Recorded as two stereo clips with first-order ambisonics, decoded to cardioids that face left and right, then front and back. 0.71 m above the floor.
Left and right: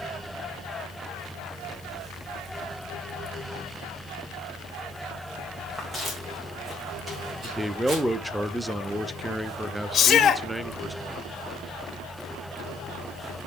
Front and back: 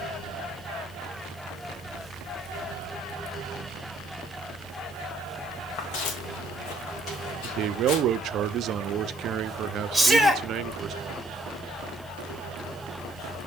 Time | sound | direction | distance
5.8 | footsteps | 15° right | 3.5 m
7.4 | a man speaking | 175° right | 0.5 m
9.9 | a shout | 85° left | 1.2 m